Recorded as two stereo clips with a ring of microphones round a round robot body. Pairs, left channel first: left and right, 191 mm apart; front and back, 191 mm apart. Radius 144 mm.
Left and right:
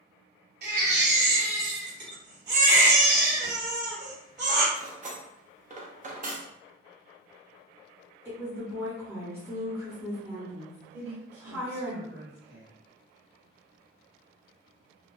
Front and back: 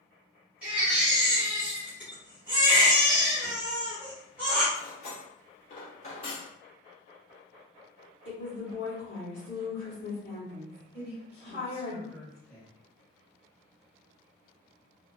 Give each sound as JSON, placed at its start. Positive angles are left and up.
{"t": 0.6, "sound": "a baby crying", "azimuth_deg": -95, "distance_m": 1.1}
{"t": 4.8, "sound": "cutlery clinking", "azimuth_deg": -50, "distance_m": 0.7}
{"t": 8.2, "sound": "a woman speaking", "azimuth_deg": -15, "distance_m": 1.8}
{"t": 10.9, "sound": "a woman speaking", "azimuth_deg": -85, "distance_m": 1.7}